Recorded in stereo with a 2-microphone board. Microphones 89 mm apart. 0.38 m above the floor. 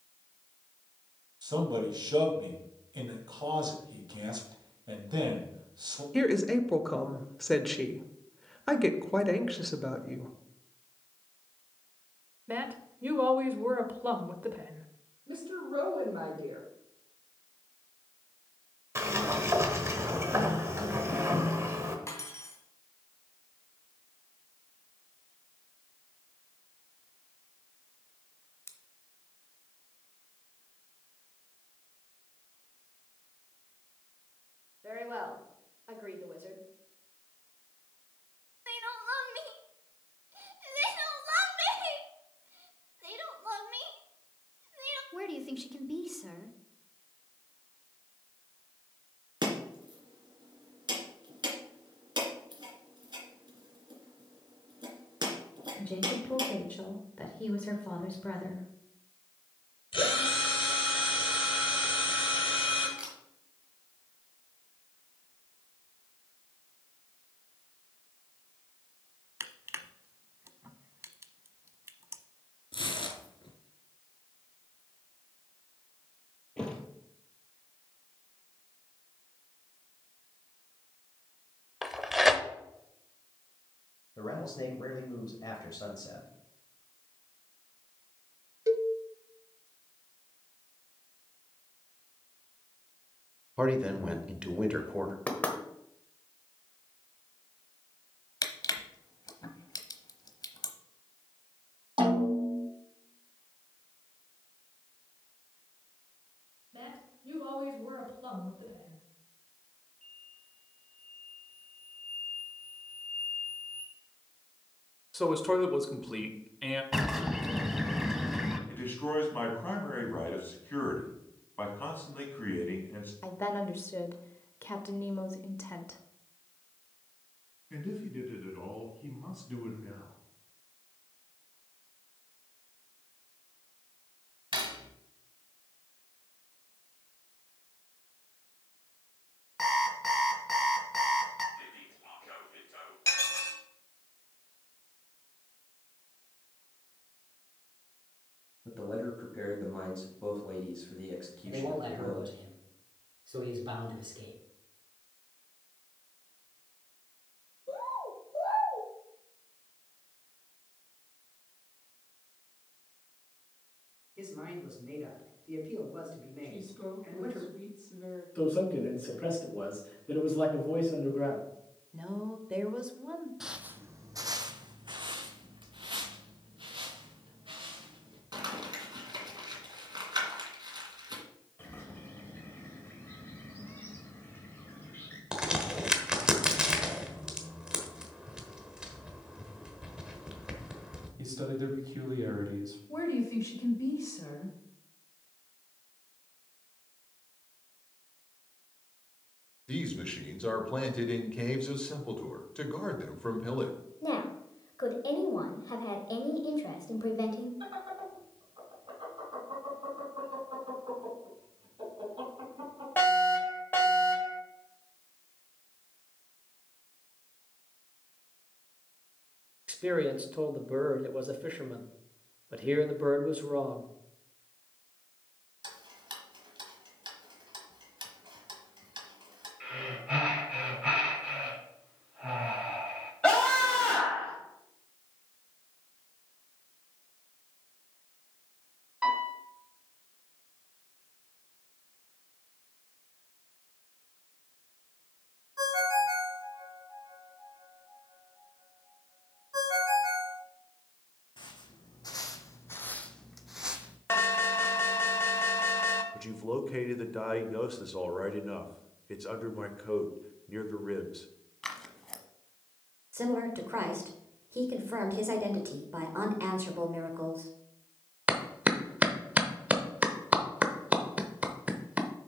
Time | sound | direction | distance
1.4 | a man speaking | 60° right (ahead or behind) | 2 m
6.1 | a woman speaking | centre (ahead or behind) | 0.8 m
12.5 | a woman speaking | 25° right (ahead or behind) | 0.9 m
15.3 | a woman speaking | 65° right (ahead or behind) | 4 m
18.9 | a sliding door | 35° right (ahead or behind) | 1.2 m
22.1 | cutlery clinking | 35° left (ahead or behind) | 1.8 m
28.7 | scissors | 30° left (ahead or behind) | 0.8 m
34.8 | a woman speaking | 25° right (ahead or behind) | 1.5 m
38.7 | crying | 25° right (ahead or behind) | 0.8 m
45.1 | a woman speaking | centre (ahead or behind) | 0.8 m
49.4 | chopping | 60° right (ahead or behind) | 2.5 m
55.8 | a woman speaking | 20° left (ahead or behind) | 1.2 m
59.9 | a drill | 85° left | 4 m
63.0 | a camera shutter | 15° right (ahead or behind) | 1.8 m
69.4 | crushing | 35° right (ahead or behind) | 0.6 m
72.7 | tearing paper | 75° left (ahead or behind) | 1.3 m
76.6 | a thud | 10° left (ahead or behind) | 1.4 m
81.8 | tearing paper | 5° right (ahead or behind) | 0.6 m
84.2 | a man speaking | 50° left (ahead or behind) | 1.5 m
88.7 | a cowbell | 45° right (ahead or behind) | 0.6 m
93.6 | a man speaking | 15° right (ahead or behind) | 1.1 m
95.3 | knocking | 15° left (ahead or behind) | 1.1 m
98.4 | crushing | 50° left (ahead or behind) | 0.9 m
102.0 | a snare drum | 85° right | 4 m
106.7 | a woman speaking | 75° right (ahead or behind) | 4.5 m
110.0 | an explosion | centre (ahead or behind) | 4 m
115.1 | a man speaking | centre (ahead or behind) | 1.1 m
116.9 | a bird | 5° right (ahead or behind) | 1.0 m
118.7 | a man speaking | 25° left (ahead or behind) | 2.5 m
123.2 | a woman speaking | 30° left (ahead or behind) | 0.8 m
127.7 | a man speaking | centre (ahead or behind) | 2.5 m
134.5 | cutlery clinking | 70° right (ahead or behind) | 1.3 m
139.6 | an alarm clock | centre (ahead or behind) | 2 m
141.6 | whispering | 25° left (ahead or behind) | 2 m
143.1 | dishes clattering | 35° left (ahead or behind) | 1.0 m
148.7 | a man speaking | 10° left (ahead or behind) | 1.7 m
151.4 | a man speaking | 70° right (ahead or behind) | 4.5 m
157.7 | a bird | 60° left (ahead or behind) | 2 m
164.2 | a man speaking | 10° right (ahead or behind) | 4 m
166.4 | a woman speaking | centre (ahead or behind) | 4 m
168.3 | a man speaking | 15° left (ahead or behind) | 3.5 m
171.9 | a woman speaking | 10° right (ahead or behind) | 1.0 m
173.4 | footsteps | 5° right (ahead or behind) | 0.5 m
178.3 | crumpling | 60° right (ahead or behind) | 2.5 m
181.6 | a bird | 25° left (ahead or behind) | 1.9 m
185.3 | a crack | 10° right (ahead or behind) | 1.2 m
191.2 | a man speaking | 50° right (ahead or behind) | 2 m
192.9 | a woman speaking | 40° left (ahead or behind) | 1.5 m
199.7 | a man speaking | 10° left (ahead or behind) | 1.3 m
204.0 | a woman speaking | 50° left (ahead or behind) | 1.5 m
207.6 | laughter | 70° right (ahead or behind) | 4 m
213.0 | a fire alarm | 25° left (ahead or behind) | 3 m
219.7 | a man speaking | 15° right (ahead or behind) | 1.0 m
225.6 | ticking | 70° right (ahead or behind) | 1.5 m
229.6 | breathing | 10° right (ahead or behind) | 4 m
233.2 | a scream | 10° left (ahead or behind) | 2.5 m
239.0 | a piano | 10° right (ahead or behind) | 4 m
245.6 | a ringtone | 50° right (ahead or behind) | 2.5 m
251.4 | footsteps | 65° left (ahead or behind) | 1.1 m
254.1 | an alarm | 30° left (ahead or behind) | 0.6 m
256.1 | a man speaking | 5° left (ahead or behind) | 0.9 m
261.6 | scissors | 5° left (ahead or behind) | 0.9 m
263.1 | a woman speaking | 30° right (ahead or behind) | 1.5 m
268.3 | a clap | 20° right (ahead or behind) | 0.8 m